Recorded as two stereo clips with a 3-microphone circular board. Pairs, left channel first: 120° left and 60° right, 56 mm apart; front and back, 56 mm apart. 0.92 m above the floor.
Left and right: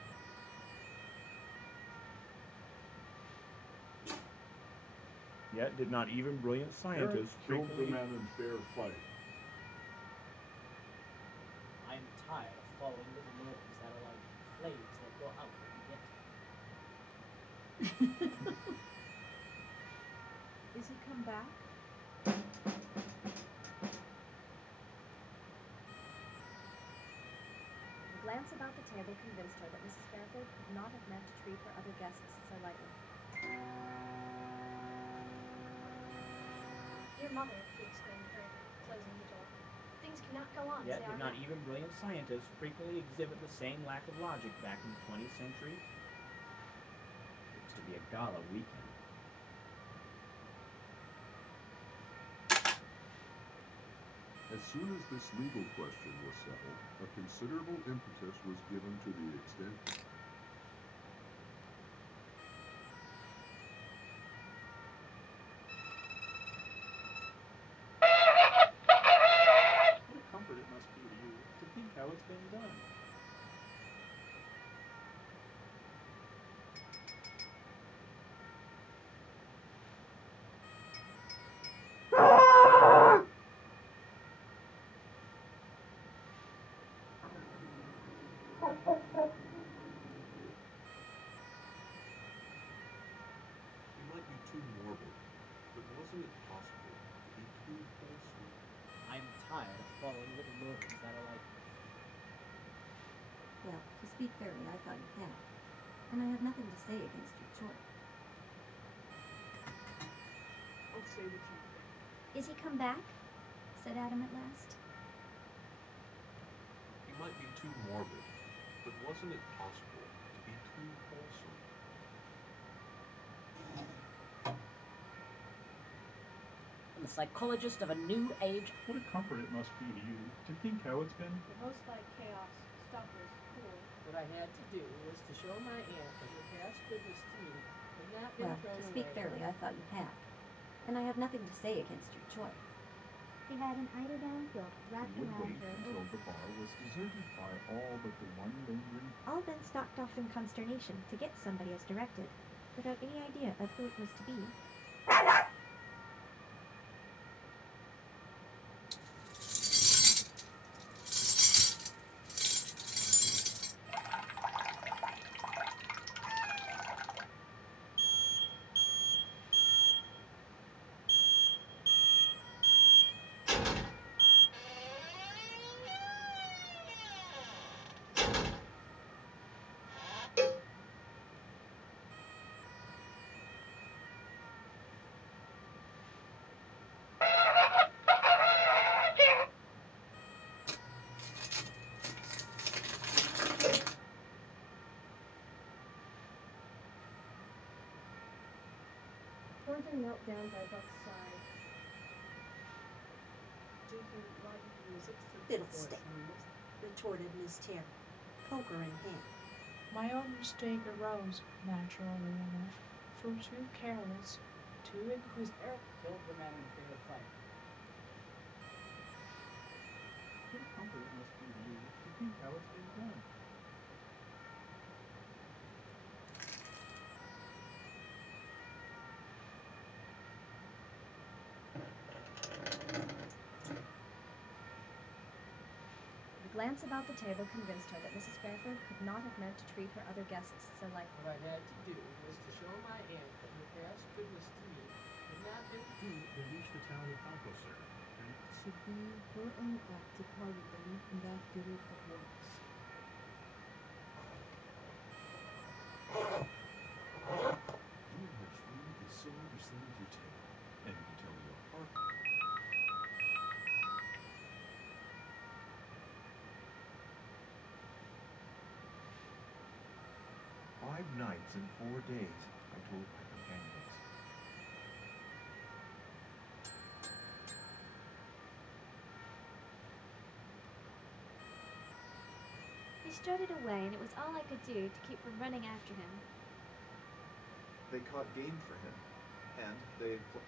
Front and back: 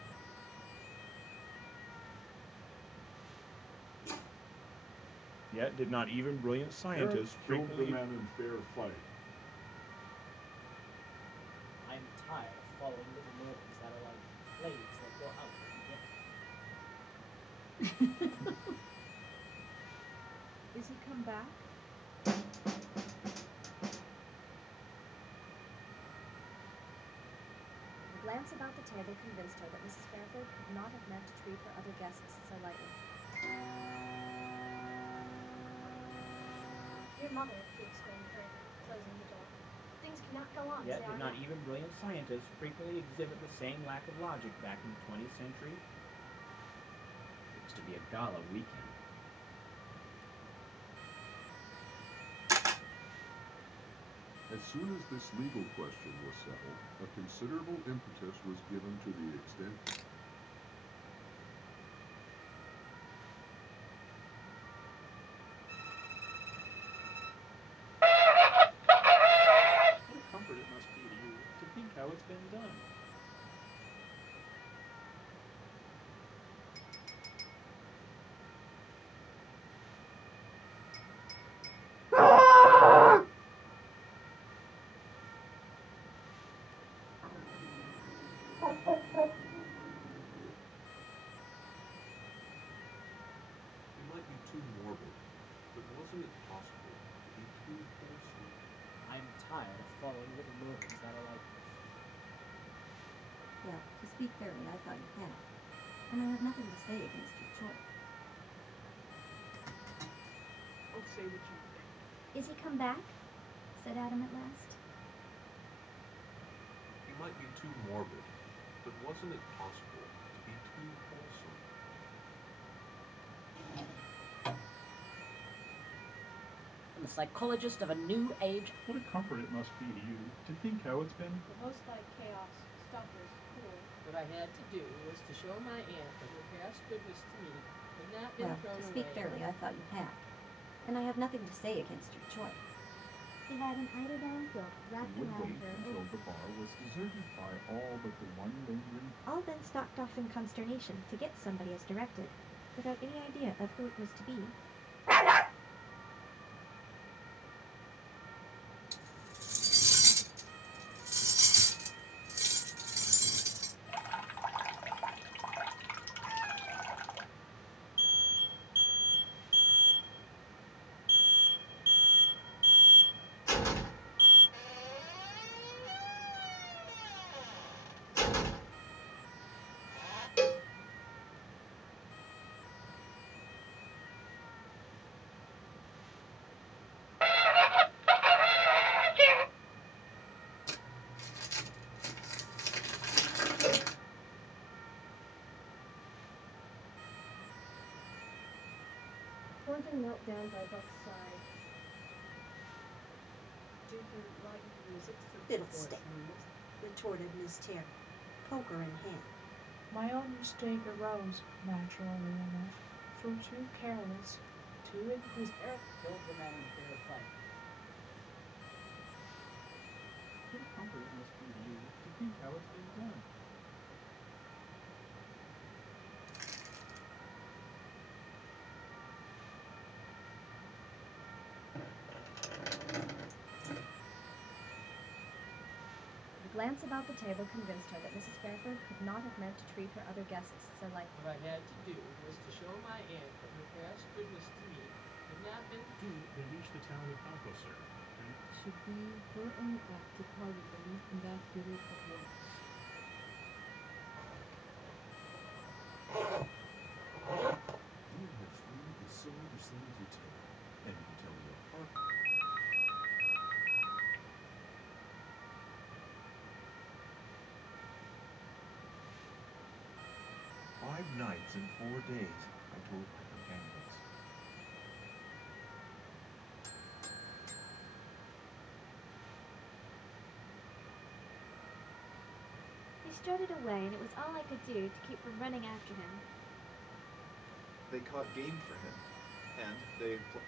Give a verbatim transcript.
Yet did not even brilliant scientists killed the men in fair fight. I'm tired of following little Normans that are like blades that go out when you get. Is he come back? A glance about the table convinced her that Missus Fairford could not have meant to treat her other guests so lightly. Dear mother, she exclaimed hurriedly, closing the door. Things cannot go on Yet as they did are not now. Even brilliant scientists frequently exhibit the same lack of logic back in the twentieth century? It was to be a gala weekend. As soon as this legal question was settled, a considerable impetus was given to the extension. What a comfort it must be to you to think how it's been done. Too morbid, but wasn't it possible to be too wholesome? I'm tired of following little Normans that are like this. Well, to speak fairly, I thought you had, and I have nothing to say against your choice. Don't say what you think. Is he come back? Said Adam at last. He might be too morbid, but wasn't it possible to be too wholesome? The psychologist of a new age. What a comfort it must be to you to think how it's been. The most like chaos, Stopper's cool. What I had to do was to show my aunt that her past goodness to me had not been well, thrown away. Well, to speak away. fairly, I thought you had, and I have nothing to say against your choice. He had an eiderdown quilt wrapped around her until the bar was deserted by all but the one lingering. All then stalked off in consternation to get somebody as directed, without any idea of who it was to be. Thornton knelt down by Buck's side. Drinking light music. Fiddlestick, retorted Miss Terry, poker in hand. My own mistake arose, naturally enough, for too careless, too inquisitive. Eric killed the man in fair fight. What a comfort it must be to you to think how it's been done. A glance about the table convinced her that Missus Fairford could not have meant to treat her other guests so lightly. What I had to do was to show my aunt that her past goodness to me had not been due. They reached the town of Pampa, sir. Right? It should be her own act to pardon them in that bitter at once. You have freed the soul of Senator Taylor, and you can tell me apart. Five nights and four days, I told my companions. He strutted away, and it was all I could do to keep from running after him. They caught game for him, and they pl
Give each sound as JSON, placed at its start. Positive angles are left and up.
{"t": 4.0, "sound": "chopping", "azimuth_deg": -10, "distance_m": 1.9}
{"t": 5.5, "sound": "a man speaking", "azimuth_deg": 85, "distance_m": 0.5}
{"t": 6.9, "sound": "a man speaking", "azimuth_deg": 15, "distance_m": 2.0}
{"t": 11.8, "sound": "a man speaking", "azimuth_deg": 15, "distance_m": 2.5}
{"t": 17.8, "sound": "a giggle", "azimuth_deg": -25, "distance_m": 1.4}
{"t": 20.7, "sound": "a woman speaking", "azimuth_deg": 150, "distance_m": 1.0}
{"t": 22.2, "sound": "a snare drum", "azimuth_deg": -85, "distance_m": 0.6}
{"t": 28.1, "sound": "a woman speaking", "azimuth_deg": 165, "distance_m": 0.8}
{"t": 33.3, "sound": "a microwave", "azimuth_deg": -10, "distance_m": 1.2}
{"t": 37.2, "sound": "a woman speaking", "azimuth_deg": 25, "distance_m": 2.0}
{"t": 40.8, "sound": "a man speaking", "azimuth_deg": 55, "distance_m": 0.7}
{"t": 47.5, "sound": "a man speaking", "azimuth_deg": 105, "distance_m": 1.1}
{"t": 52.5, "sound": "a camera shutter", "azimuth_deg": -160, "distance_m": 0.7}
{"t": 54.5, "sound": "a man speaking", "azimuth_deg": 145, "distance_m": 0.6}
{"t": 59.9, "sound": "a camera shutter", "azimuth_deg": -55, "distance_m": 0.6}
{"t": 65.7, "sound": "a violin", "azimuth_deg": -175, "distance_m": 0.5}
{"t": 68.0, "sound": "a scream", "azimuth_deg": 180, "distance_m": 1.2}
{"t": 70.1, "sound": "a man speaking", "azimuth_deg": 95, "distance_m": 1.3}
{"t": 76.8, "sound": "a clink", "azimuth_deg": 0, "distance_m": 1.8}
{"t": 82.1, "sound": "a scream", "azimuth_deg": 115, "distance_m": 0.7}
{"t": 87.2, "sound": "a bird", "azimuth_deg": 135, "distance_m": 1.0}
{"t": 94.0, "sound": "a man speaking", "azimuth_deg": -40, "distance_m": 2.0}
{"t": 99.0, "sound": "a man speaking", "azimuth_deg": 0, "distance_m": 0.8}
{"t": 100.8, "sound": "a finger snap", "azimuth_deg": 15, "distance_m": 0.9}
{"t": 103.6, "sound": "a woman speaking", "azimuth_deg": -35, "distance_m": 2.5}
{"t": 109.5, "sound": "a zipper", "azimuth_deg": 170, "distance_m": 0.7}
{"t": 110.9, "sound": "a woman speaking", "azimuth_deg": 115, "distance_m": 1.0}
{"t": 112.3, "sound": "a woman speaking", "azimuth_deg": 25, "distance_m": 0.9}
{"t": 117.1, "sound": "a man speaking", "azimuth_deg": 55, "distance_m": 1.4}
{"t": 123.5, "sound": "a drawer", "azimuth_deg": -65, "distance_m": 1.1}
{"t": 127.0, "sound": "a man speaking", "azimuth_deg": 145, "distance_m": 0.7}
{"t": 128.9, "sound": "a man speaking", "azimuth_deg": 60, "distance_m": 1.3}
{"t": 131.5, "sound": "a woman speaking", "azimuth_deg": -15, "distance_m": 1.6}
{"t": 134.1, "sound": "a woman speaking", "azimuth_deg": 110, "distance_m": 1.1}
{"t": 138.4, "sound": "a woman speaking", "azimuth_deg": 65, "distance_m": 1.4}
{"t": 143.5, "sound": "a woman speaking", "azimuth_deg": -15, "distance_m": 0.5}
{"t": 145.0, "sound": "a man speaking", "azimuth_deg": -120, "distance_m": 0.9}
{"t": 149.3, "sound": "a woman speaking", "azimuth_deg": 70, "distance_m": 0.6}
{"t": 155.1, "sound": "a dog barking", "azimuth_deg": 120, "distance_m": 0.5}
{"t": 158.9, "sound": "cutlery clinking", "azimuth_deg": -150, "distance_m": 0.9}
{"t": 163.9, "sound": "dripping", "azimuth_deg": 50, "distance_m": 0.7}
{"t": 166.2, "sound": "a cat meowing", "azimuth_deg": 55, "distance_m": 0.6}
{"t": 168.0, "sound": "an alarm", "azimuth_deg": 140, "distance_m": 0.6}
{"t": 173.5, "sound": "a door slam", "azimuth_deg": 20, "distance_m": 2.0}
{"t": 180.4, "sound": "a cowbell", "azimuth_deg": -50, "distance_m": 1.1}
{"t": 187.2, "sound": "a scream", "azimuth_deg": 115, "distance_m": 1.1}
{"t": 190.7, "sound": "crumpling", "azimuth_deg": -20, "distance_m": 1.4}
{"t": 193.6, "sound": "a cowbell", "azimuth_deg": -25, "distance_m": 1.6}
{"t": 199.7, "sound": "a woman speaking", "azimuth_deg": -40, "distance_m": 1.6}
{"t": 203.9, "sound": "a woman speaking", "azimuth_deg": -40, "distance_m": 1.4}
{"t": 205.5, "sound": "a woman speaking", "azimuth_deg": -30, "distance_m": 1.5}
{"t": 209.9, "sound": "a woman speaking", "azimuth_deg": -145, "distance_m": 1.0}
{"t": 215.6, "sound": "a man speaking", "azimuth_deg": -25, "distance_m": 2.0}
{"t": 220.5, "sound": "a man speaking", "azimuth_deg": -55, "distance_m": 1.6}
{"t": 226.3, "sound": "crushing", "azimuth_deg": 165, "distance_m": 0.6}
{"t": 231.8, "sound": "dripping", "azimuth_deg": -10, "distance_m": 1.6}
{"t": 236.4, "sound": "a woman speaking", "azimuth_deg": 180, "distance_m": 0.6}
{"t": 241.2, "sound": "a woman speaking", "azimuth_deg": 105, "distance_m": 1.6}
{"t": 246.0, "sound": "a man speaking", "azimuth_deg": 120, "distance_m": 1.1}
{"t": 248.4, "sound": "a woman speaking", "azimuth_deg": 125, "distance_m": 0.5}
{"t": 254.2, "sound": "a zipper", "azimuth_deg": 145, "distance_m": 0.9}
{"t": 258.1, "sound": "a man speaking", "azimuth_deg": 5, "distance_m": 2.5}
{"t": 261.9, "sound": "a ringtone", "azimuth_deg": 55, "distance_m": 0.7}
{"t": 270.8, "sound": "a man speaking", "azimuth_deg": 155, "distance_m": 1.1}
{"t": 276.6, "sound": "a buzzer", "azimuth_deg": -15, "distance_m": 1.7}
{"t": 283.0, "sound": "a woman speaking", "azimuth_deg": 20, "distance_m": 0.8}
{"t": 287.9, "sound": "a man speaking", "azimuth_deg": 95, "distance_m": 1.4}